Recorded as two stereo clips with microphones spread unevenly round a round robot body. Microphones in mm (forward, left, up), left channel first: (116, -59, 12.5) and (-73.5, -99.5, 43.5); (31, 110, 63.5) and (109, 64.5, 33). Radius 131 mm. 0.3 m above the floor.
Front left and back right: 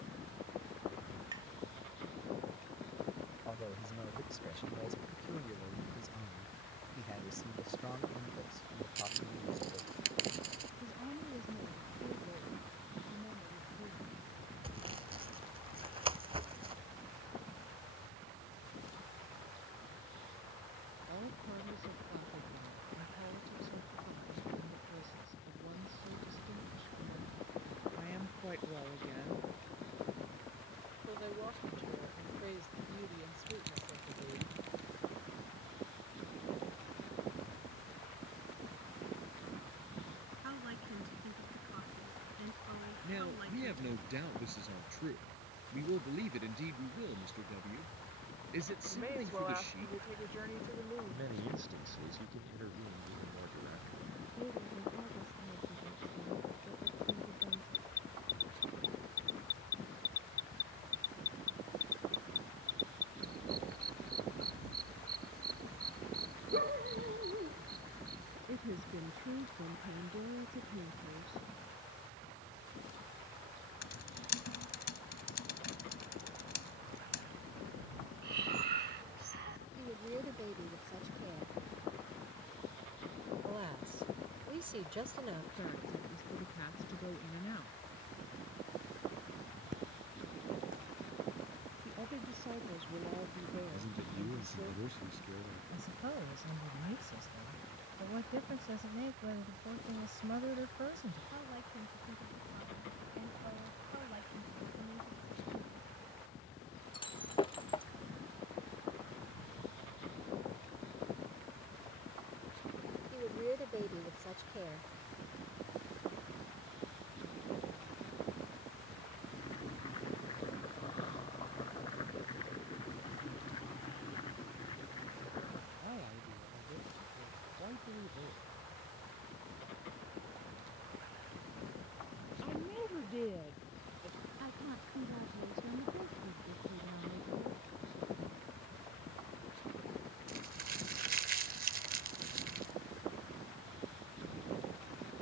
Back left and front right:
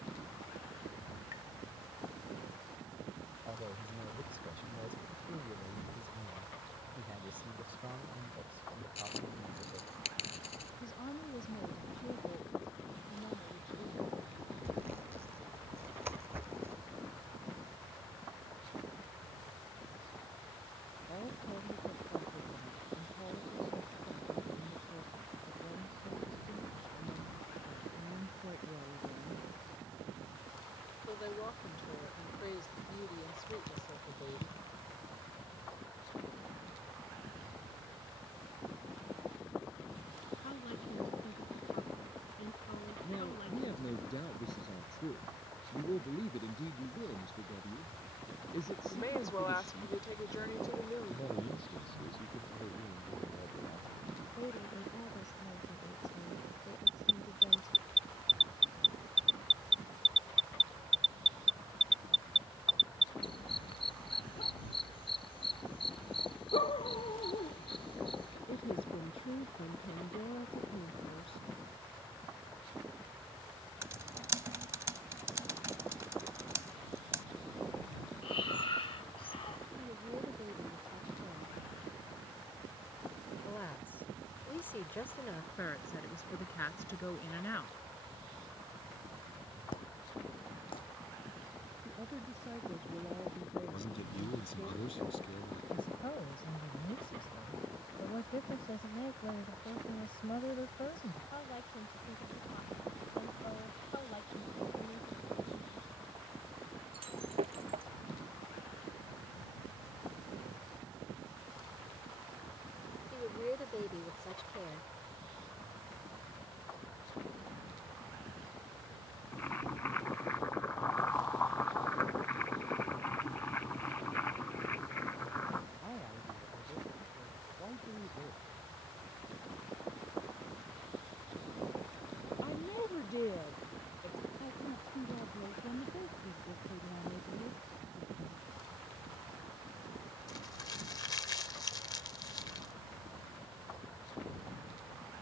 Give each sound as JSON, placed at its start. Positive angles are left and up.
{"t": 1.3, "sound": "tapping", "azimuth_deg": -100}
{"t": 3.5, "sound": "a man speaking", "azimuth_deg": -65}
{"t": 9.0, "sound": "a dropped coin", "azimuth_deg": 180}
{"t": 10.8, "sound": "a woman speaking", "azimuth_deg": 115}
{"t": 14.6, "sound": "sawing", "azimuth_deg": -105}
{"t": 21.1, "sound": "a woman speaking", "azimuth_deg": -150}
{"t": 27.9, "sound": "a woman speaking", "azimuth_deg": -90}
{"t": 31.1, "sound": "a woman speaking", "azimuth_deg": 160}
{"t": 33.5, "sound": "crushing", "azimuth_deg": -145}
{"t": 40.4, "sound": "a woman speaking", "azimuth_deg": 180}
{"t": 43.0, "sound": "a man speaking", "azimuth_deg": -145}
{"t": 48.9, "sound": "a woman speaking", "azimuth_deg": 110}
{"t": 51.0, "sound": "a man speaking", "azimuth_deg": -150}
{"t": 54.4, "sound": "a woman speaking", "azimuth_deg": 100}
{"t": 56.8, "sound": "an alarm", "azimuth_deg": 60}
{"t": 63.2, "sound": "a dog barking", "azimuth_deg": 135}
{"t": 68.5, "sound": "a woman speaking", "azimuth_deg": 145}
{"t": 73.8, "sound": "typing on a keyboard", "azimuth_deg": 10}
{"t": 78.2, "sound": "breathing", "azimuth_deg": 165}
{"t": 79.8, "sound": "a woman speaking", "azimuth_deg": -95}
{"t": 83.5, "sound": "a woman speaking", "azimuth_deg": -130}
{"t": 85.6, "sound": "a woman speaking", "azimuth_deg": 85}
{"t": 89.7, "sound": "an explosion", "azimuth_deg": 130}
{"t": 91.8, "sound": "a woman speaking", "azimuth_deg": -110}
{"t": 93.7, "sound": "a man speaking", "azimuth_deg": 140}
{"t": 95.7, "sound": "a woman speaking", "azimuth_deg": -170}
{"t": 101.3, "sound": "a woman speaking", "azimuth_deg": 150}
{"t": 106.9, "sound": "breaking glass", "azimuth_deg": -55}
{"t": 113.1, "sound": "a woman speaking", "azimuth_deg": -95}
{"t": 119.3, "sound": "boiling", "azimuth_deg": 85}
{"t": 125.7, "sound": "a man speaking", "azimuth_deg": -130}
{"t": 132.4, "sound": "a woman speaking", "azimuth_deg": 100}
{"t": 134.4, "sound": "a woman speaking", "azimuth_deg": -165}
{"t": 140.3, "sound": "crumpling", "azimuth_deg": -165}